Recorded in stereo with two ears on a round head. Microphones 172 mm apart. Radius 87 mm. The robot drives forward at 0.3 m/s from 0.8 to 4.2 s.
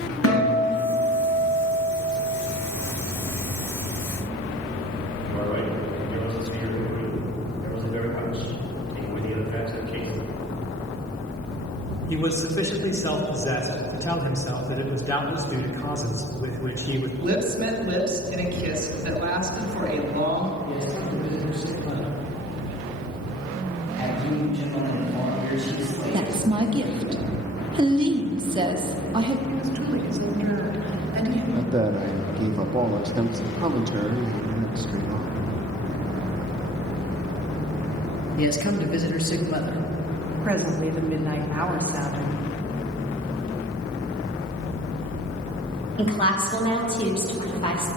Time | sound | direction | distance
0.2 | a guitar | 85° left | 3.5 m
5.2 | a man speaking | 30° left (ahead or behind) | 3 m
12.1 | a man speaking | 15° left (ahead or behind) | 1.3 m
17.2 | a woman speaking | 45° right (ahead or behind) | 1.6 m
20.6 | a man speaking | 25° left (ahead or behind) | 1.3 m
24.0 | a man speaking | 15° left (ahead or behind) | 3.5 m
26.1 | a woman speaking | 25° right (ahead or behind) | 0.6 m
29.5 | a woman speaking | 60° right (ahead or behind) | 1.6 m
31.5 | a man speaking | 20° right (ahead or behind) | 0.6 m
38.4 | a man speaking | 45° left (ahead or behind) | 0.9 m
40.5 | a woman speaking | 5° right (ahead or behind) | 0.9 m
46.0 | a woman speaking | 30° left (ahead or behind) | 1.1 m